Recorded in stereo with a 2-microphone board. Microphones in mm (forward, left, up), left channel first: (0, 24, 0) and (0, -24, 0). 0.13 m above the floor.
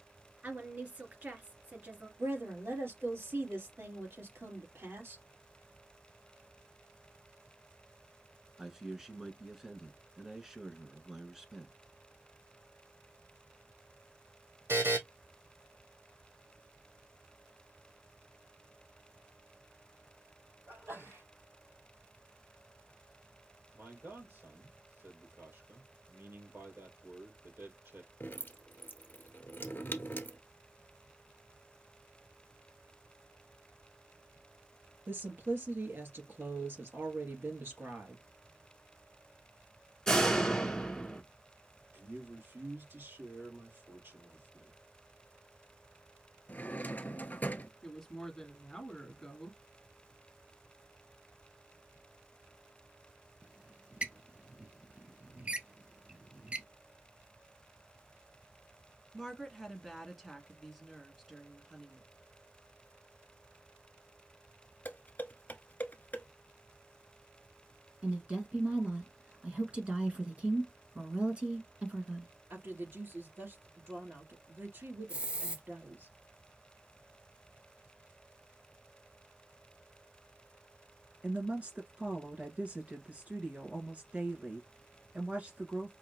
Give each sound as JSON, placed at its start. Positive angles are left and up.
{"t": 0.4, "sound": "a woman speaking", "side_deg": -40, "distance_m": 1.7}
{"t": 2.2, "sound": "a woman speaking", "side_deg": -65, "distance_m": 3.5}
{"t": 8.6, "sound": "a man speaking", "side_deg": -10, "distance_m": 1.2}
{"t": 14.7, "sound": "a buzzer", "side_deg": -70, "distance_m": 2.0}
{"t": 20.7, "sound": "a sneeze", "side_deg": -65, "distance_m": 3.5}
{"t": 23.7, "sound": "a man speaking", "side_deg": -65, "distance_m": 3.0}
{"t": 28.2, "sound": "dripping", "side_deg": 50, "distance_m": 1.0}
{"t": 35.1, "sound": "a woman speaking", "side_deg": -55, "distance_m": 2.0}
{"t": 40.1, "sound": "a door slam", "side_deg": 10, "distance_m": 1.1}
{"t": 41.9, "sound": "a man speaking", "side_deg": -60, "distance_m": 3.5}
{"t": 46.5, "sound": "a drawer", "side_deg": 45, "distance_m": 0.5}
{"t": 47.8, "sound": "a woman speaking", "side_deg": 10, "distance_m": 1.6}
{"t": 53.4, "sound": "a squeak", "side_deg": -30, "distance_m": 1.4}
{"t": 59.1, "sound": "a woman speaking", "side_deg": 0, "distance_m": 1.7}
{"t": 64.8, "sound": "dishes clattering", "side_deg": 45, "distance_m": 1.2}
{"t": 68.0, "sound": "a woman speaking", "side_deg": -30, "distance_m": 1.7}
{"t": 72.5, "sound": "a woman speaking", "side_deg": -60, "distance_m": 2.5}
{"t": 75.1, "sound": "a hiss", "side_deg": -30, "distance_m": 1.7}
{"t": 81.2, "sound": "a woman speaking", "side_deg": -30, "distance_m": 1.3}